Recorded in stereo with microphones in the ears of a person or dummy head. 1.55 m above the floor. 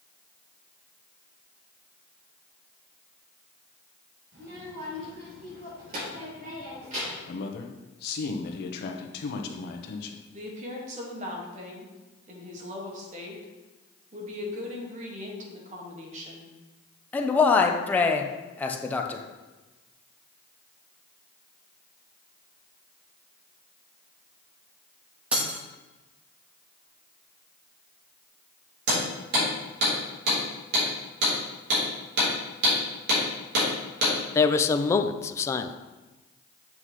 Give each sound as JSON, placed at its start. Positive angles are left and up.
{"t": 4.3, "sound": "a child speaking", "side_deg": -70, "distance_m": 3.0}
{"t": 7.3, "sound": "a man speaking", "side_deg": 70, "distance_m": 1.1}
{"t": 10.3, "sound": "a woman speaking", "side_deg": -45, "distance_m": 1.7}
{"t": 17.1, "sound": "a man speaking", "side_deg": 10, "distance_m": 0.8}
{"t": 25.3, "sound": "breaking glass", "side_deg": -5, "distance_m": 1.3}
{"t": 28.9, "sound": "hammering", "side_deg": -75, "distance_m": 4.0}
{"t": 34.4, "sound": "a man speaking", "side_deg": 20, "distance_m": 0.5}